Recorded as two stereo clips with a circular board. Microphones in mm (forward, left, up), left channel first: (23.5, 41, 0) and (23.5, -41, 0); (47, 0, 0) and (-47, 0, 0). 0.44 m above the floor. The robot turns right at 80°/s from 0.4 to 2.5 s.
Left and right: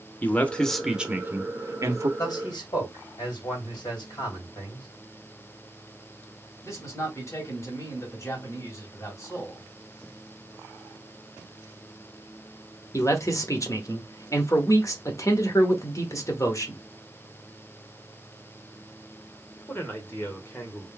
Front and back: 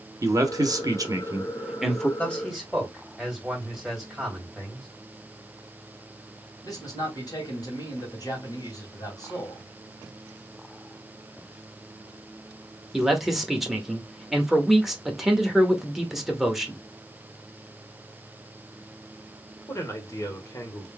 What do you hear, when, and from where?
0.2 s a man speaking: 150° left, 0.9 m; by 2.1 s 75° right, 0.9 m
2.2 s a man speaking: 65° left, 3 m; by 4.9 s 90° left, 3 m
6.6 s a man speaking: 40° left, 2.5 m
12.9 s a man speaking: 90° left, 1.1 m
19.7 s a man speaking: 40° left, 1.6 m